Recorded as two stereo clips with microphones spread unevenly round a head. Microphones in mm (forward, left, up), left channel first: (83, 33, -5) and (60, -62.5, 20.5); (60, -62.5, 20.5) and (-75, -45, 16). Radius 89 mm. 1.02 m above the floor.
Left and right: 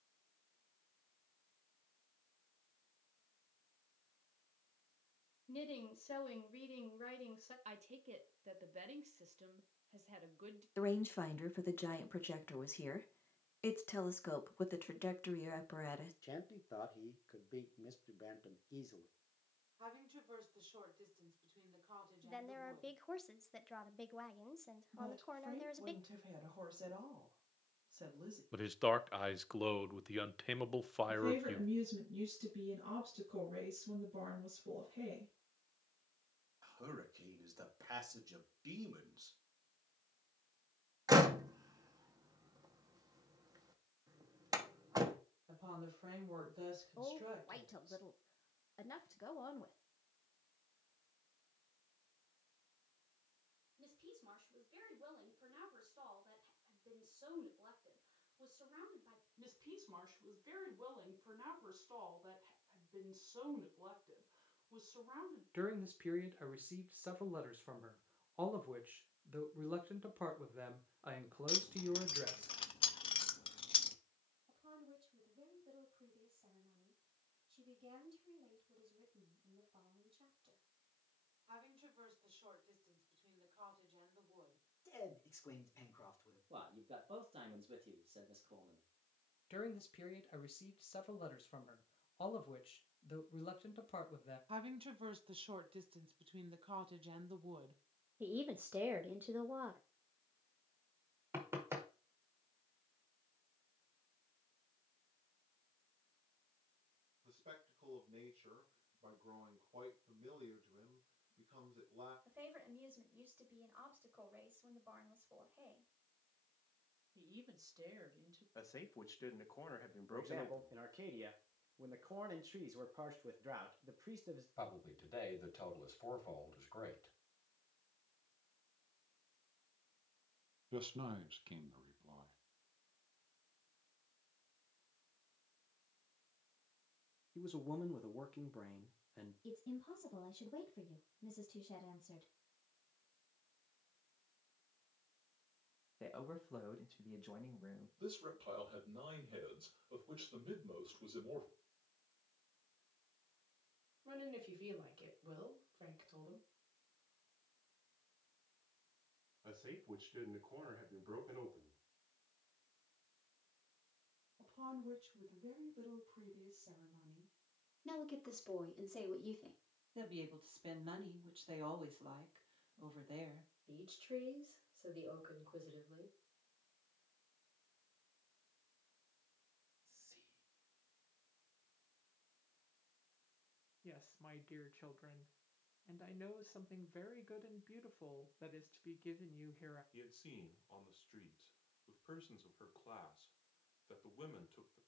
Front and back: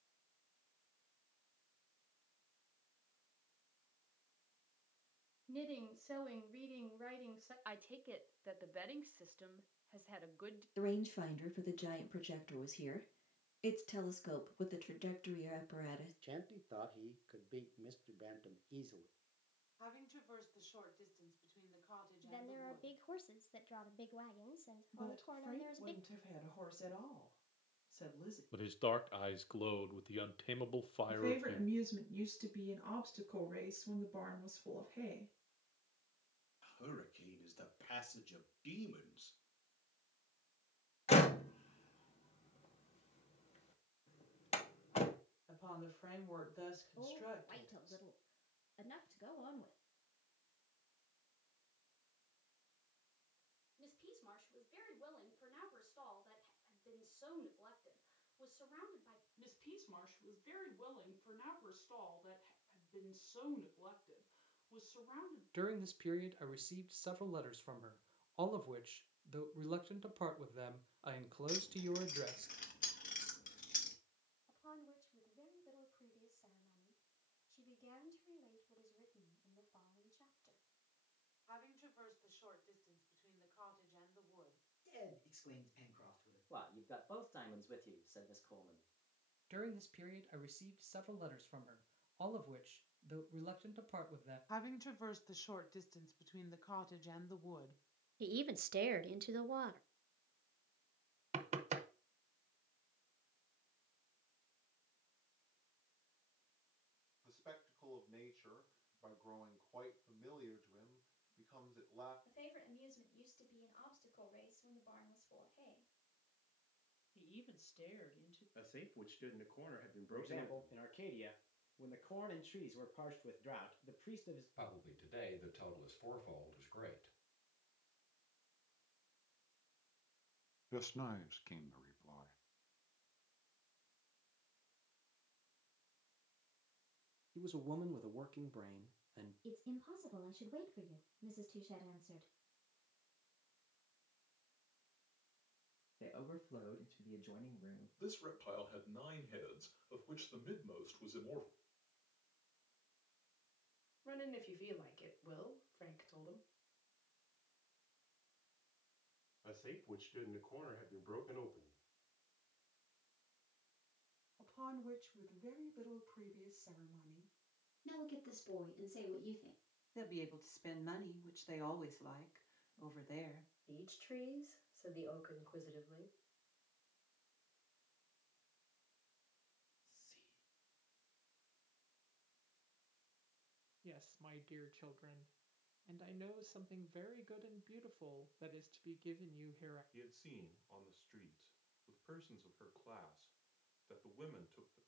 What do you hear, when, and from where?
5.5 s a woman speaking: 85° left, 1.7 m
7.7 s a woman speaking: 110° right, 0.9 m
10.8 s a woman speaking: 25° left, 1.0 m
16.2 s a man speaking: 120° left, 0.6 m
19.8 s a woman speaking: 65° right, 3 m
22.2 s a woman speaking: 15° left, 0.7 m
24.9 s a woman speaking: 60° right, 2.0 m
28.5 s a man speaking: 5° left, 0.5 m
31.1 s a woman speaking: 110° right, 6 m
36.6 s a man speaking: 50° right, 1.8 m
41.1 s a door slam: 50° right, 1.1 m
45.5 s a woman speaking: 75° right, 4.5 m
47.0 s a woman speaking: 35° left, 0.7 m
53.8 s a woman speaking: 75° right, 5 m
59.4 s a woman speaking: 55° right, 4.5 m
65.5 s a man speaking: 170° left, 0.8 m
71.5 s keys jangling: 40° left, 0.8 m
74.5 s a woman speaking: 75° right, 6 m
81.5 s a woman speaking: 80° right, 6 m
84.8 s a man speaking: 25° left, 3 m
86.5 s a man speaking: 80° right, 1.9 m
89.5 s a man speaking: 120° left, 0.9 m
94.5 s a woman speaking: 70° right, 1.0 m
98.2 s a woman speaking: 175° left, 0.6 m
101.3 s knocking: straight behind, 0.7 m
107.2 s a man speaking: 95° right, 5.5 m
112.2 s a woman speaking: 30° right, 3.5 m
117.2 s a woman speaking: 50° right, 1.8 m
118.5 s a man speaking: 25° left, 1.4 m
120.1 s a man speaking: 45° right, 1.1 m
124.6 s a man speaking: 25° left, 4 m
130.7 s a man speaking: 70° right, 0.8 m
137.3 s a man speaking: 140° left, 0.5 m
139.4 s a woman speaking: 115° left, 1.2 m
146.0 s a man speaking: 10° left, 1.1 m
148.0 s a man speaking: 75° right, 5 m
154.1 s a woman speaking: 75° right, 4 m
159.4 s a man speaking: 65° right, 5 m
164.4 s a woman speaking: 100° right, 5.5 m
167.8 s a woman speaking: straight ahead, 2.5 m
169.9 s a woman speaking: 75° right, 2.5 m
173.7 s a woman speaking: 80° right, 5.5 m
179.8 s whispering: 35° right, 1.9 m
183.8 s a woman speaking: 130° left, 0.7 m
189.9 s a man speaking: 85° left, 1.3 m